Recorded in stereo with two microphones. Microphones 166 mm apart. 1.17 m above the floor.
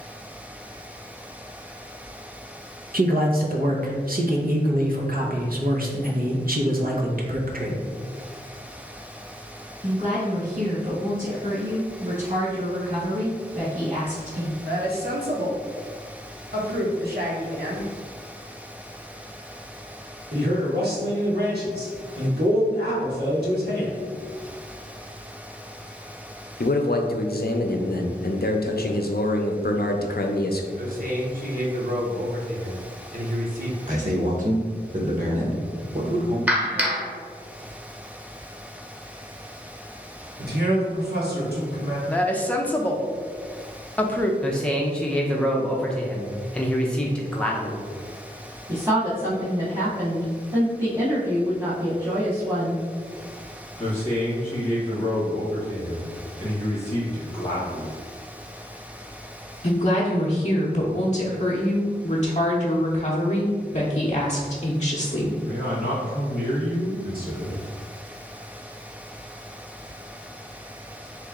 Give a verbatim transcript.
She glanced at the work, seeking eagerly for copies worse than any she was likely to perpetrate. I'm glad you were here, but won't it hurt you, retard your recovery? Becky asked him. That is sensible, approved the shaggy man. He heard a rustling in the branches, and a golden apple fell into his hand. He would have liked to examine him then, and there touching his lowering of Bernard de Cremius. So saying, she gave the robe over to him, and he received. I say, Watson, said the baronet, what would home? But here the professor took command. That is sensible. Approved. So saying, she gave the robe over to him, and he received it gladly. He saw that something had happened, and the interview would not be a joyous one. So saying, she gave the robe over to him, and he received it gladly. I'm glad you were here, but won't it hurt you, retard your recovery? Becky asked anxiously. May I not come near you, Mister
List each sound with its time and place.
2.9 s a man speaking: 60° right (ahead or behind), 0.7 m
9.8 s a woman speaking: 50° right (ahead or behind), 1.7 m
14.6 s a woman speaking: 70° right (ahead or behind), 1.3 m
20.3 s a man speaking: 75° right (ahead or behind), 1.5 m
26.6 s a man speaking: 65° left (ahead or behind), 0.5 m
30.8 s a man speaking: 55° right (ahead or behind), 1.0 m
33.9 s a man speaking: 50° right (ahead or behind), 1.0 m
36.5 s a clap: 10° right (ahead or behind), 0.6 m
40.4 s a man speaking: 75° right (ahead or behind), 1.4 m
42.1 s a woman speaking: 10° left (ahead or behind), 0.6 m
44.4 s a man speaking: 5° left (ahead or behind), 0.7 m
48.7 s a woman speaking: 15° right (ahead or behind), 1.0 m
53.8 s a man speaking: 15° left (ahead or behind), 1.2 m
59.6 s a woman speaking: 45° left (ahead or behind), 0.6 m
65.4 s a man speaking: 60° right (ahead or behind), 1.6 m